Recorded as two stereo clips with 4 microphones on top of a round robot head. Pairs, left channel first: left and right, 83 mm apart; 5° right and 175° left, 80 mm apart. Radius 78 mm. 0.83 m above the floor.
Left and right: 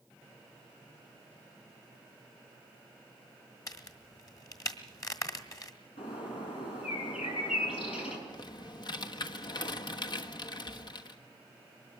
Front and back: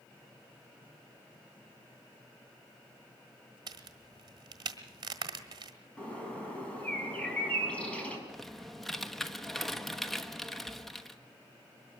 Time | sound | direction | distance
3.7 | a crack | 140° left | 1.5 m
6.0 | a bird | 70° left | 5.5 m
8.3 | typing on a keyboard | 80° left | 1.2 m